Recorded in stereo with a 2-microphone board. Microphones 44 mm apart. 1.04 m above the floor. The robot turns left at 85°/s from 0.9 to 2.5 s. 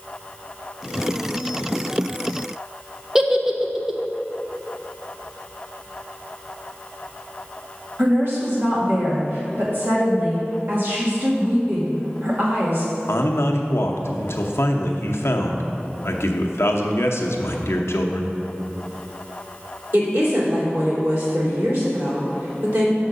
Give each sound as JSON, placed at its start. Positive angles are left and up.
{"t": 3.1, "sound": "a giggle", "side_deg": -10, "distance_m": 0.5}
{"t": 8.0, "sound": "a woman speaking", "side_deg": -55, "distance_m": 2.0}
{"t": 13.1, "sound": "a man speaking", "side_deg": 80, "distance_m": 0.7}
{"t": 19.9, "sound": "a woman speaking", "side_deg": -65, "distance_m": 2.5}